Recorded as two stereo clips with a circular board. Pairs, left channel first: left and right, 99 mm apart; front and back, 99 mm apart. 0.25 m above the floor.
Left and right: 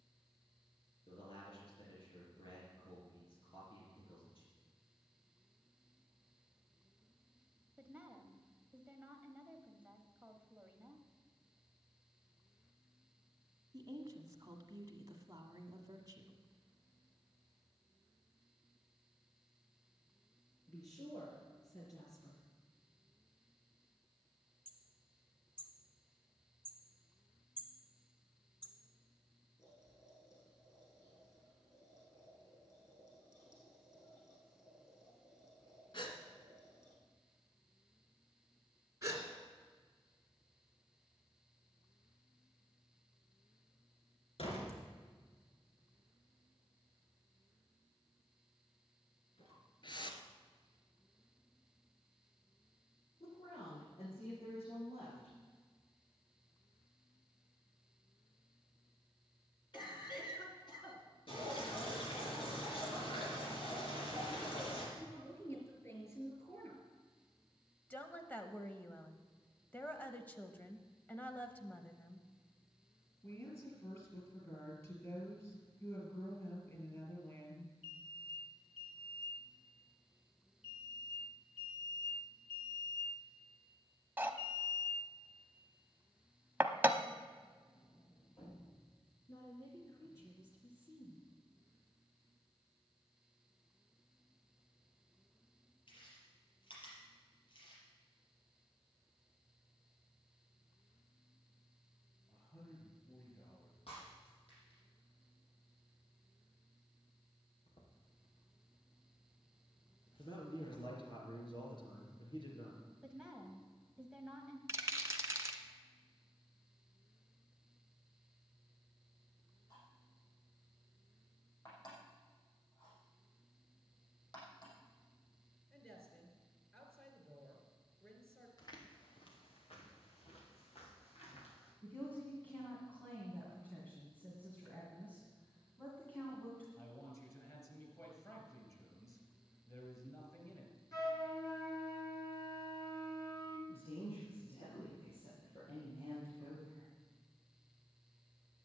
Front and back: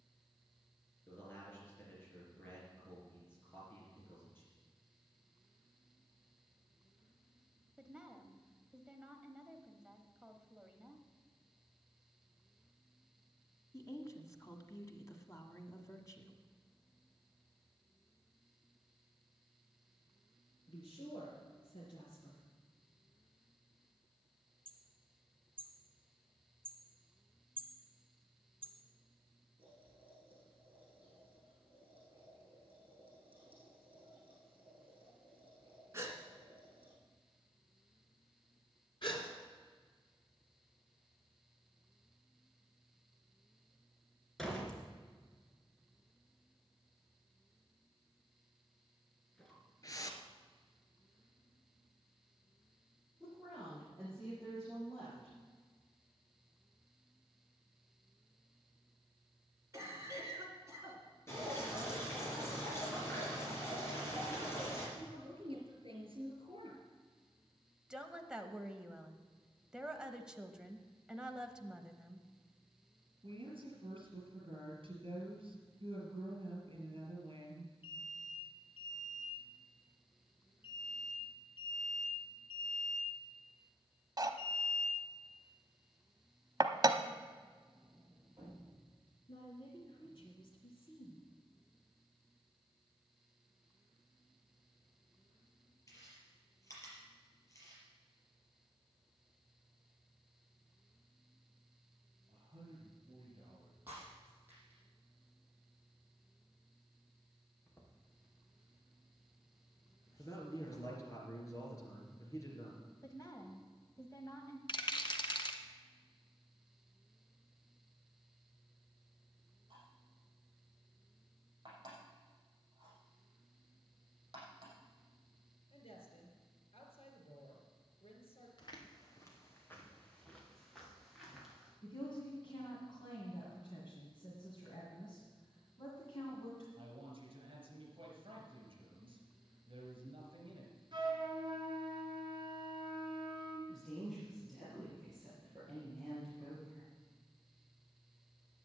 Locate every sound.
1.1 s a man speaking: 65° left, 5 m
7.8 s a woman speaking: 120° right, 1.0 m
13.7 s a woman speaking: 50° right, 1.5 m
20.7 s a woman speaking: 40° left, 4 m
24.6 s hammering: 170° left, 1.6 m
29.6 s boiling: 145° left, 6.5 m
35.9 s a gasp: 120° left, 1.9 m
39.0 s a gasp: 35° right, 2.5 m
44.4 s a door slam: 85° left, 2.5 m
49.8 s a whoosh: 55° left, 1.1 m
53.2 s a woman speaking: 90° left, 7 m
59.7 s a cough: 125° left, 3.5 m
61.3 s dripping: 65° left, 5 m
65.0 s a woman speaking: 150° left, 5 m
67.9 s a woman speaking: 115° left, 0.9 m
73.2 s a woman speaking: 150° left, 4.5 m
77.8 s an alarm: 5° right, 3 m
84.2 s cutlery clinking: 155° right, 0.8 m
87.7 s a sliding door: 115° left, 4.5 m
89.3 s a woman speaking: 30° left, 2.5 m
95.9 s chewing: 55° left, 5 m
102.3 s a man speaking: 145° left, 4 m
103.9 s breaking glass: 110° left, 6 m
107.7 s footsteps: 75° left, 4 m; by 110.9 s 50° left, 4.5 m
110.2 s a man speaking: 55° left, 3.5 m
113.0 s a woman speaking: 20° right, 1.1 m
114.7 s a rattle: 35° right, 1.1 m
119.7 s cutlery clinking: 135° left, 6.5 m
125.7 s a woman speaking: 10° left, 3.5 m
128.6 s footsteps: 40° left, 2.5 m; by 131.7 s 95° left, 5.5 m
131.8 s a woman speaking: 20° left, 2.5 m
136.8 s a man speaking: 145° left, 3.5 m
140.9 s a flute: 140° left, 2.5 m
143.7 s a woman speaking: 90° left, 4.5 m